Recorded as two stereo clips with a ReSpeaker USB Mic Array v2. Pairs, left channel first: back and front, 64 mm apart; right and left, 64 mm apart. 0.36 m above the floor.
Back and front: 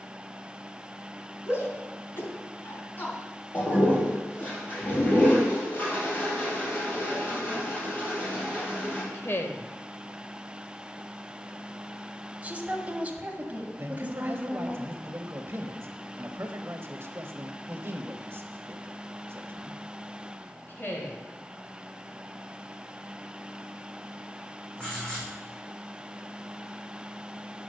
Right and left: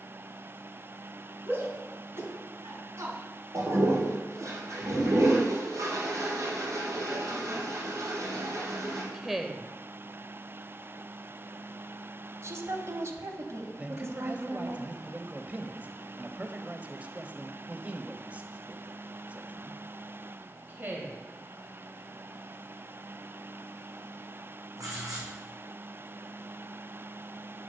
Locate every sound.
1.5 s a shout: 140° left, 3 m; by 4.5 s 115° left, 4 m
3.5 s a toilet flushing: 120° left, 4 m
9.1 s a woman speaking: 175° left, 1.1 m
12.4 s a woman speaking: 60° left, 1.7 m
13.8 s a man speaking: 30° left, 1.2 m
20.7 s a woman speaking: 135° left, 2.0 m
24.8 s writing: 105° left, 5 m